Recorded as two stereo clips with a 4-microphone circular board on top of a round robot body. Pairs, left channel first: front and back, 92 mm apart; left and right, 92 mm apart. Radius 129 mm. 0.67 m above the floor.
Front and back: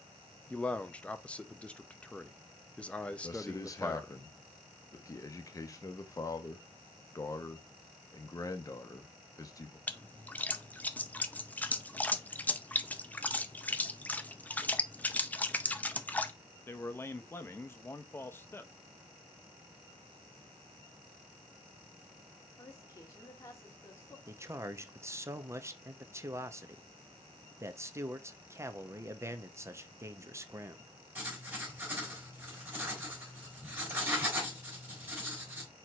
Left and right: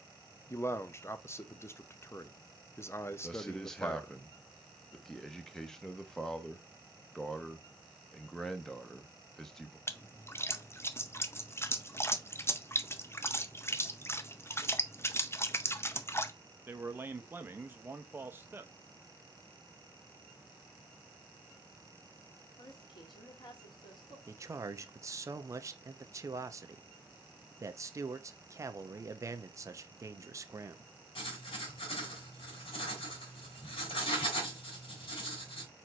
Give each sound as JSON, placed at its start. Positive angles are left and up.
{"t": 0.5, "sound": "a man speaking", "azimuth_deg": 65, "distance_m": 0.7}
{"t": 3.2, "sound": "a man speaking", "azimuth_deg": 10, "distance_m": 1.1}
{"t": 9.9, "sound": "a splash", "azimuth_deg": 60, "distance_m": 0.7}
{"t": 16.7, "sound": "a man speaking", "azimuth_deg": -40, "distance_m": 0.8}
{"t": 22.6, "sound": "a woman speaking", "azimuth_deg": 60, "distance_m": 2.5}
{"t": 24.3, "sound": "a man speaking", "azimuth_deg": -130, "distance_m": 0.8}
{"t": 31.1, "sound": "writing", "azimuth_deg": 110, "distance_m": 3.5}